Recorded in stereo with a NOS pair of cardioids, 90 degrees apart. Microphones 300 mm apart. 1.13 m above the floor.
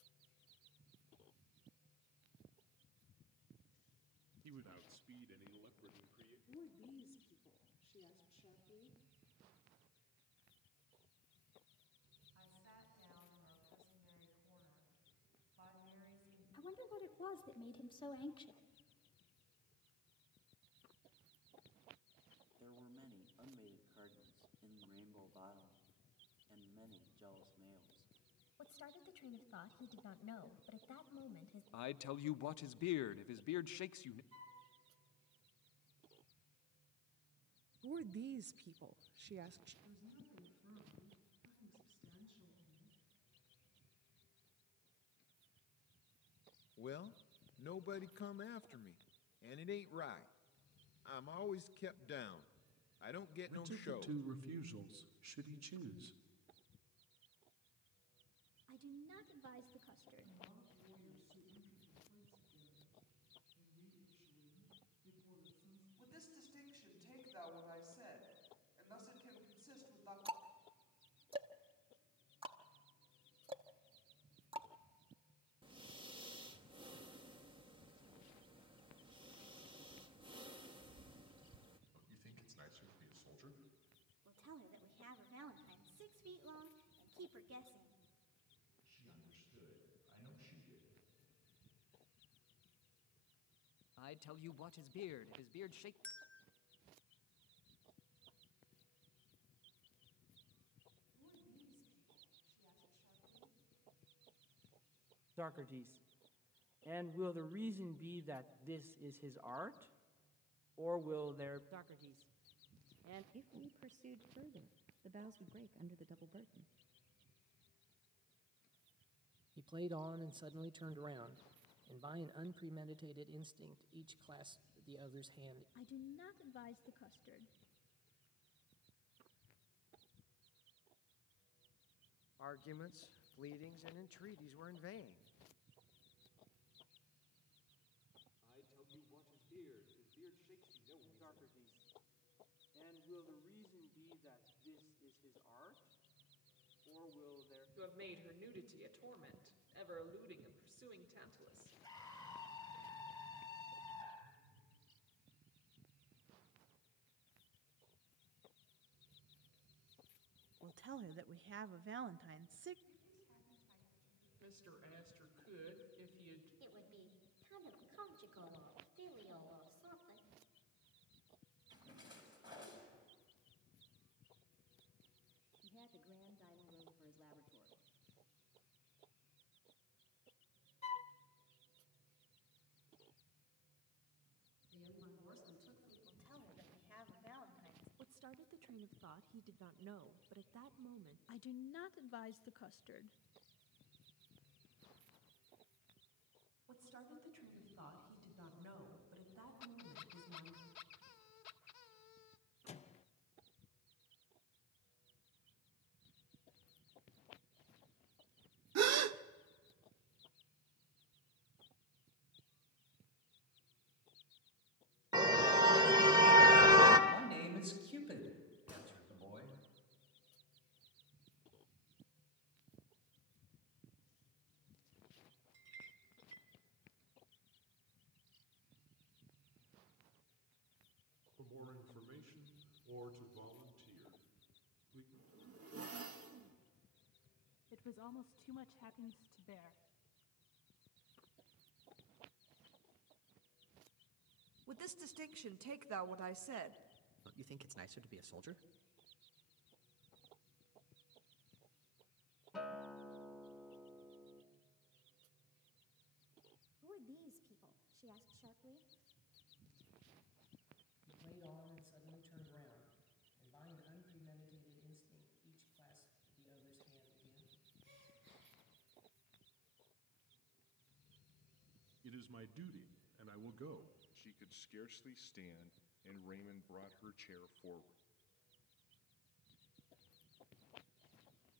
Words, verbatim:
He would outspeed any leopard in creation. Who are these people? She asked sharply. I sat down in our customary corner by Mary's. I wonder what it was that made him so anxious. There were many unmated cardinals in Rainbow Bottom, and many jealous males. What started the train of thought he did not know, but at that moment his... I tell you what, his beard, if his beard shakes you... Who are these people? She asked. There's nothing firm, nothing substantial in it. Well, nobody come after me, and it ain't right. I'm always kept down. I don't get no show. Which of the two refusals should he choose? I do not advise the custard. With this distinction take thou what I said, and thus it can consist with thy... You think it's nicer to be a soldier? We'll tell her that we have a Valentine six feet long and keep her guessing. She understood. I know she did. I tell you what, his beard, his beard shake... Who are these people? She asked sharply. Socrates. And will the reason be that this is his art? Or will there... Socrates. And if we pursued further, the boughs would break under the double burden. He played on and suddenly turned around, and by an unpremeditated instinct, each clasped the other's hand. I do not advise the custard. Arguments, pleadings, and entreaties were in vain. I tell you what, his beard, his beard shakes you, no, Socrates. And will the reason be that this is his art? Or will there... To have made her nudity a torment, ever eluding and pursuing Tantalus. We'll tell her that we have a Valentine sick... Mister Astor could, if he'd... It would be kind of conjugal or filial or something. He had the grand dining room for his laboratory. The young horseman took me. Will tell her that we have a Valentine. What started the train of thought he did not know, but at that moment, I do not advise the custard. What started the train of thought he did not know, but at that moment, his mind... For more information or to volunteer, we... It was almost too much happiness to bear. With this distinction take thou what I said. You think it's nicer to be a soldier? Who are these people? She asked sharply. He played on and suddenly turned around, and by an unpremeditated instinct, each clasped the other's hand again. It is my duty, and I will go. She could scarcely stand, and Raymond brought her chair forward.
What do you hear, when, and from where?
4.4 s a man speaking: 65° right, 0.9 m; by 6.4 s 20° right, 2.5 m
6.5 s a woman speaking: 20° left, 3 m
12.3 s a woman speaking: 55° right, 8.5 m
16.5 s a woman speaking: 15° left, 1.9 m
22.6 s a man speaking: 15° right, 2.5 m
28.6 s a woman speaking: 60° left, 1.3 m
31.7 s a man speaking: 70° left, 0.8 m
34.3 s a flute: 55° right, 8 m
37.8 s a woman speaking: 35° right, 0.6 m
39.8 s a woman speaking: 40° right, 10 m
46.8 s a man speaking: 35° left, 0.6 m
53.5 s a man speaking: 65° right, 1.9 m
58.7 s a woman speaking: 65° right, 1.8 m
60.2 s a woman speaking: 20° right, 9 m
66.0 s a woman speaking: 15° right, 9.5 m
70.2 s ticking: 20° right, 1.2 m
75.6 s breathing: 15° right, 1.3 m
81.9 s a man speaking: 45° right, 5 m
84.2 s a woman speaking: 55° right, 2.5 m
88.8 s a man speaking: 65° right, 7 m
94.0 s a man speaking: 65° left, 0.6 m
96.0 s a bell: 5° left, 0.5 m
101.2 s a woman speaking: 60° right, 7.5 m
105.4 s a man speaking: 10° right, 0.9 m
111.7 s a man speaking: 60° right, 0.8 m
113.3 s a woman speaking: 25° right, 0.7 m
119.6 s a man speaking: 15° right, 0.7 m
125.8 s a woman speaking: 40° left, 0.8 m
132.4 s a man speaking: 50° left, 0.7 m
138.4 s a man speaking: straight ahead, 3 m
141.2 s a man speaking: 10° left, 2.5 m
147.8 s a woman speaking: 40° right, 3.5 m
151.8 s a scream: 10° left, 6.5 m
154.2 s a phone buzzing: 40° right, 6 m
160.6 s a woman speaking: 45° right, 0.7 m
162.9 s a woman speaking: 60° right, 8.5 m
164.4 s a woman speaking: 70° right, 4.5 m
166.6 s a woman speaking: 65° right, 4.5 m
171.7 s a splash: 15° right, 6 m
175.6 s a woman speaking: 5° right, 2 m
180.8 s a flute: 20° left, 0.7 m
184.7 s a woman speaking: 60° right, 9 m
186.1 s a woman speaking: 5° right, 4 m
188.0 s a woman speaking: 60° right, 0.8 m
191.3 s a woman speaking: 45° left, 0.5 m
196.7 s a woman speaking: 60° right, 6 m
199.6 s a squeak: 65° left, 0.9 m
202.7 s a microwave: 20° left, 0.6 m
208.8 s a gasp: 60° right, 0.7 m
215.1 s a car horn: 15° right, 2 m
217.1 s a man speaking: 20° right, 7.5 m
218.7 s a gunshot: 5° right, 8.5 m
225.5 s a clink: 55° right, 1.4 m
231.4 s a man speaking: 55° right, 4 m
235.1 s a zipper: 55° right, 1.8 m
237.7 s a woman speaking: 65° left, 0.7 m
244.7 s a woman speaking: 70° right, 1.1 m
247.2 s a man speaking: 55° right, 0.9 m
252.5 s a guitar: straight ahead, 1.8 m
256.8 s a woman speaking: 10° right, 1.7 m
261.1 s a man speaking: 5° left, 8.5 m
267.8 s a gasp: 40° right, 7 m
272.0 s a man speaking: 45° right, 1.0 m
274.1 s a man speaking: 35° left, 0.9 m